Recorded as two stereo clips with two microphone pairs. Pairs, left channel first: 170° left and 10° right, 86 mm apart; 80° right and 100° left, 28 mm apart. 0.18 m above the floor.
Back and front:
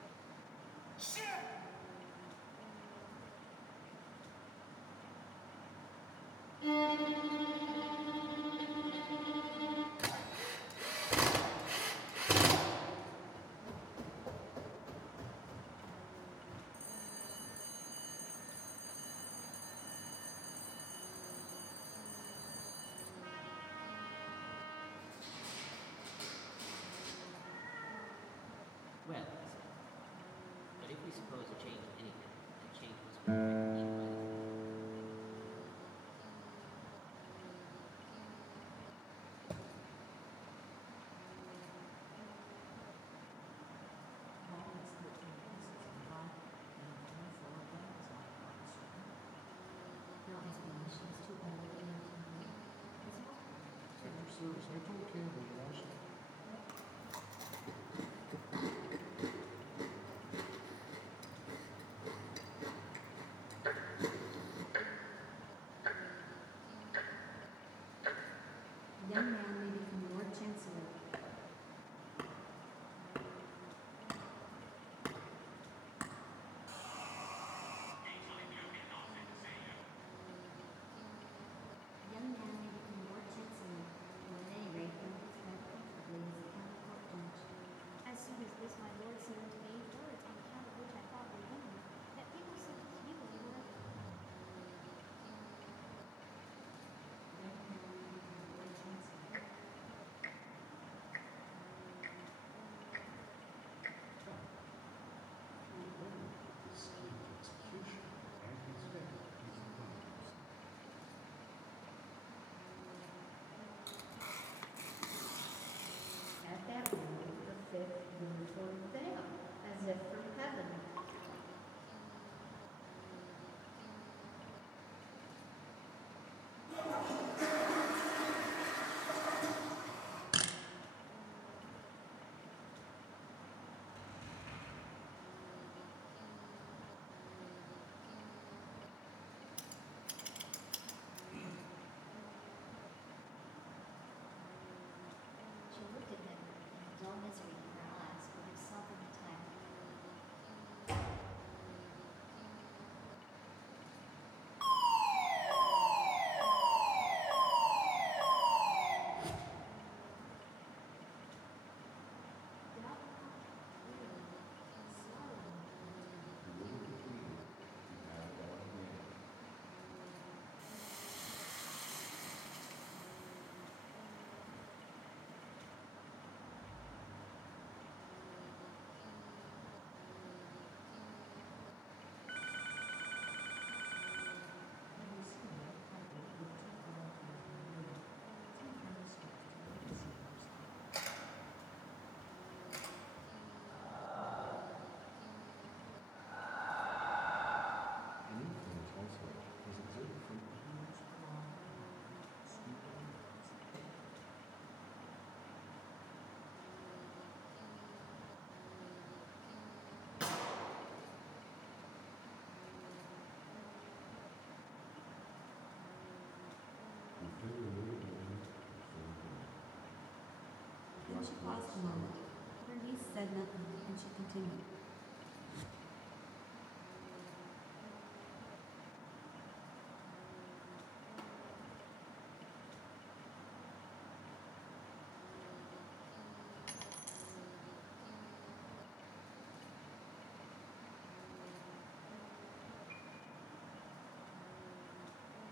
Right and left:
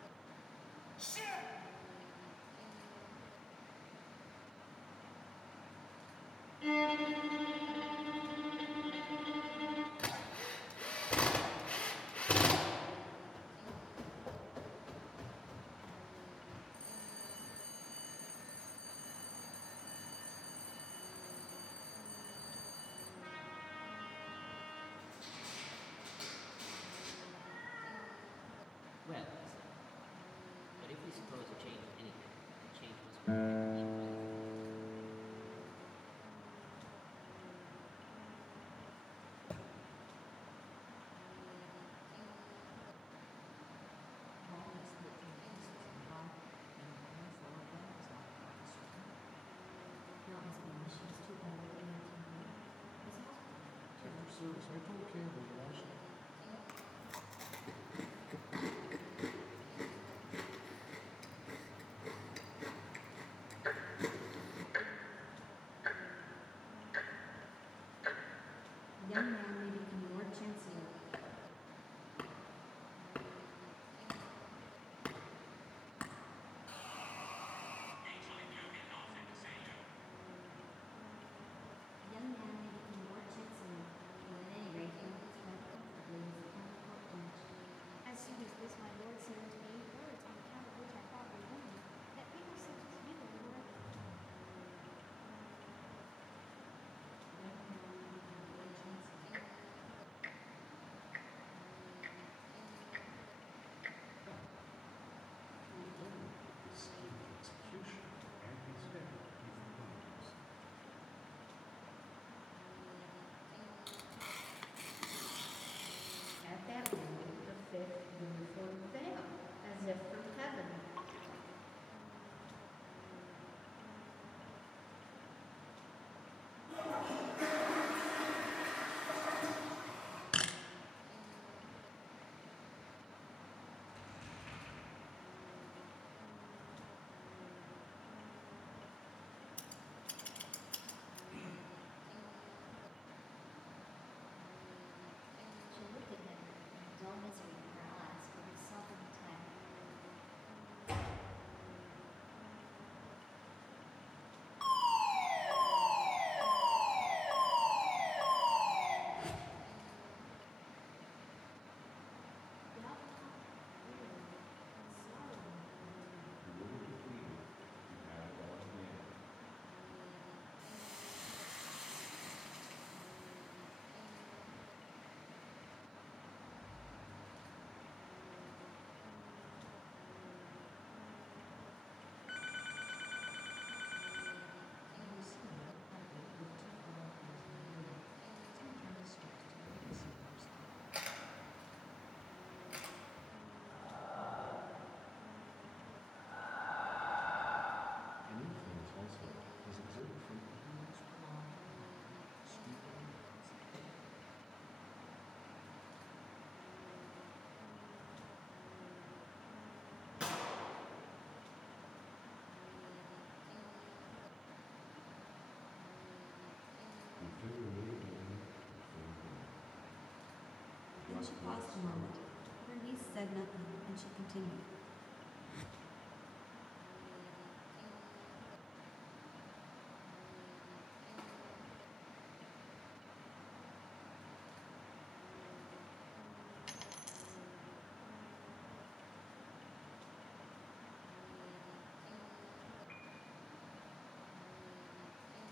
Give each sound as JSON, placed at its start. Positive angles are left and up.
{"t": 1.0, "sound": "a shout", "azimuth_deg": -115, "distance_m": 1.7}
{"t": 6.6, "sound": "a violin", "azimuth_deg": 155, "distance_m": 0.9}
{"t": 10.0, "sound": "a drill", "azimuth_deg": -70, "distance_m": 1.9}
{"t": 13.3, "sound": "running footsteps", "azimuth_deg": 20, "distance_m": 3.5}
{"t": 16.7, "sound": "a bell", "azimuth_deg": -120, "distance_m": 0.8}
{"t": 23.2, "sound": "a trumpet", "azimuth_deg": 35, "distance_m": 4.5}
{"t": 25.0, "sound": "crushing", "azimuth_deg": 60, "distance_m": 2.5}
{"t": 27.2, "sound": "a cat meowing", "azimuth_deg": 115, "distance_m": 4.5}
{"t": 29.1, "sound": "a man speaking", "azimuth_deg": 100, "distance_m": 1.3}
{"t": 33.3, "sound": "a guitar", "azimuth_deg": -70, "distance_m": 0.9}
{"t": 39.5, "sound": "a thud", "azimuth_deg": -35, "distance_m": 1.7}
{"t": 44.5, "sound": "a woman speaking", "azimuth_deg": 50, "distance_m": 2.5}
{"t": 50.3, "sound": "a woman speaking", "azimuth_deg": 95, "distance_m": 2.5}
{"t": 54.0, "sound": "a man speaking", "azimuth_deg": 95, "distance_m": 1.2}
{"t": 56.7, "sound": "chewing", "azimuth_deg": 10, "distance_m": 1.1}
{"t": 63.6, "sound": "ticking", "azimuth_deg": 0, "distance_m": 1.4}
{"t": 69.0, "sound": "a woman speaking", "azimuth_deg": -45, "distance_m": 1.7}
{"t": 71.1, "sound": "chopping", "azimuth_deg": -65, "distance_m": 1.3}
{"t": 76.7, "sound": "sawing", "azimuth_deg": -65, "distance_m": 0.7}
{"t": 78.0, "sound": "whispering", "azimuth_deg": -170, "distance_m": 1.5}
{"t": 82.0, "sound": "a woman speaking", "azimuth_deg": 65, "distance_m": 1.5}
{"t": 88.0, "sound": "a woman speaking", "azimuth_deg": -70, "distance_m": 1.1}
{"t": 93.8, "sound": "breathing", "azimuth_deg": 75, "distance_m": 2.0}
{"t": 97.3, "sound": "a woman speaking", "azimuth_deg": -85, "distance_m": 1.7}
{"t": 99.3, "sound": "ticking", "azimuth_deg": 115, "distance_m": 0.6}
{"t": 104.2, "sound": "a man speaking", "azimuth_deg": -5, "distance_m": 2.0}
{"t": 109.4, "sound": "a man speaking", "azimuth_deg": -15, "distance_m": 1.2}
{"t": 113.9, "sound": "tearing paper", "azimuth_deg": -165, "distance_m": 0.6}
{"t": 116.4, "sound": "a woman speaking", "azimuth_deg": 40, "distance_m": 3.0}
{"t": 121.0, "sound": "a splash", "azimuth_deg": 50, "distance_m": 0.7}
{"t": 126.7, "sound": "a toilet flushing", "azimuth_deg": 85, "distance_m": 4.5}
{"t": 130.3, "sound": "a camera shutter", "azimuth_deg": -35, "distance_m": 0.6}
{"t": 133.9, "sound": "a squeak", "azimuth_deg": 35, "distance_m": 5.0}
{"t": 139.6, "sound": "scissors", "azimuth_deg": -85, "distance_m": 0.5}
{"t": 141.3, "sound": "throat clearing", "azimuth_deg": 60, "distance_m": 3.5}
{"t": 145.7, "sound": "a woman speaking", "azimuth_deg": 90, "distance_m": 3.5}
{"t": 150.9, "sound": "a door slam", "azimuth_deg": 75, "distance_m": 3.0}
{"t": 154.6, "sound": "a fire alarm", "azimuth_deg": -55, "distance_m": 2.0}
{"t": 159.1, "sound": "a whoosh", "azimuth_deg": -25, "distance_m": 1.9}
{"t": 162.7, "sound": "a woman speaking", "azimuth_deg": 115, "distance_m": 2.5}
{"t": 166.4, "sound": "a man speaking", "azimuth_deg": 120, "distance_m": 2.5}
{"t": 170.6, "sound": "frying", "azimuth_deg": 80, "distance_m": 1.3}
{"t": 176.4, "sound": "an explosion", "azimuth_deg": 85, "distance_m": 4.0}
{"t": 182.3, "sound": "a phone ringing", "azimuth_deg": 115, "distance_m": 0.7}
{"t": 185.0, "sound": "a woman speaking", "azimuth_deg": -145, "distance_m": 1.8}
{"t": 189.7, "sound": "a camera shutter", "azimuth_deg": 115, "distance_m": 1.5}
{"t": 193.7, "sound": "breathing", "azimuth_deg": -105, "distance_m": 1.3}
{"t": 198.3, "sound": "a man speaking", "azimuth_deg": 110, "distance_m": 1.3}
{"t": 200.5, "sound": "a woman speaking", "azimuth_deg": -155, "distance_m": 1.4}
{"t": 203.7, "sound": "a microwave", "azimuth_deg": 45, "distance_m": 3.5}
{"t": 210.2, "sound": "a gunshot", "azimuth_deg": 65, "distance_m": 2.5}
{"t": 217.2, "sound": "a man speaking", "azimuth_deg": 130, "distance_m": 2.5}
{"t": 221.1, "sound": "a woman speaking", "azimuth_deg": 5, "distance_m": 1.1}
{"t": 225.4, "sound": "a whoosh", "azimuth_deg": -25, "distance_m": 0.7}
{"t": 231.2, "sound": "tapping", "azimuth_deg": 80, "distance_m": 2.5}
{"t": 236.7, "sound": "a dropped coin", "azimuth_deg": 135, "distance_m": 0.6}
{"t": 242.9, "sound": "a piano", "azimuth_deg": -35, "distance_m": 1.9}